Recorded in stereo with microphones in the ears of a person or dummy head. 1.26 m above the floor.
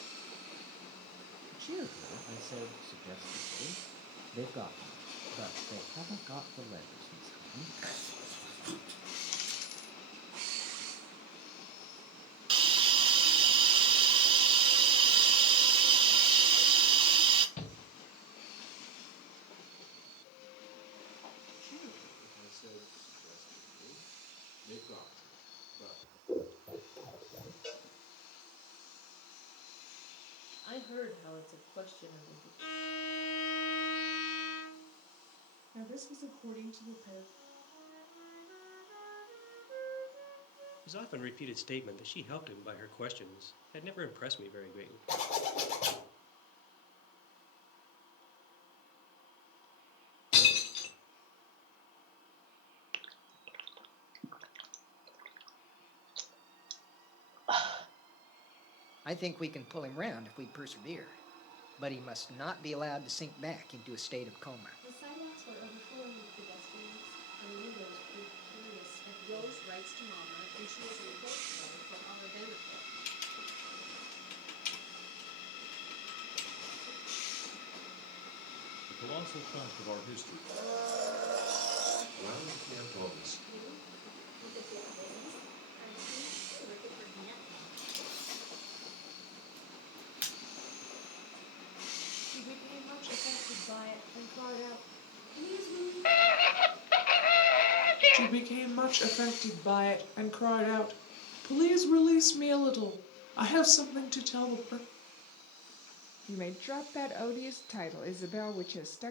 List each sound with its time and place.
1.5 s a man speaking: 20° right (ahead or behind), 0.6 m
7.8 s chewing: 70° right (ahead or behind), 3 m
9.3 s a dropped coin: 50° left (ahead or behind), 1.3 m
12.5 s a hiss: 25° right (ahead or behind), 0.7 m
17.6 s a shout: 35° left (ahead or behind), 1.1 m
21.5 s a man speaking: 50° left (ahead or behind), 3 m
26.0 s scissors: 5° left (ahead or behind), 0.6 m
27.6 s a cowbell: 10° left (ahead or behind), 2.5 m
30.6 s a woman speaking: 30° left (ahead or behind), 1.2 m
32.6 s a violin: 70° left (ahead or behind), 1.3 m
35.7 s a woman speaking: 40° right (ahead or behind), 2.5 m
37.3 s a flute: 55° right (ahead or behind), 2.5 m
40.9 s a man speaking: 45° left (ahead or behind), 0.7 m
45.1 s a zipper: 45° left (ahead or behind), 3 m
50.3 s breaking glass: 40° left (ahead or behind), 3 m
52.9 s a gasp: 30° right (ahead or behind), 0.6 m
59.0 s a man speaking: centre (ahead or behind), 0.5 m
64.8 s a woman speaking: 55° right (ahead or behind), 3 m
69.2 s a woman speaking: 55° right (ahead or behind), 2 m
73.0 s typing on a keyboard: 55° left (ahead or behind), 3.5 m
78.9 s a man speaking: 45° left (ahead or behind), 0.7 m
80.5 s a blender: 70° right (ahead or behind), 1.7 m
82.1 s a man speaking: 60° right (ahead or behind), 3.5 m
83.5 s a woman speaking: 55° right (ahead or behind), 4.5 m
87.8 s tape being pulled: 10° right (ahead or behind), 2.5 m
92.3 s a woman speaking: 80° left, 2 m
96.0 s a scream: 40° left (ahead or behind), 0.6 m
98.1 s a woman speaking: 85° left, 1.6 m
106.3 s a woman speaking: 15° left (ahead or behind), 0.7 m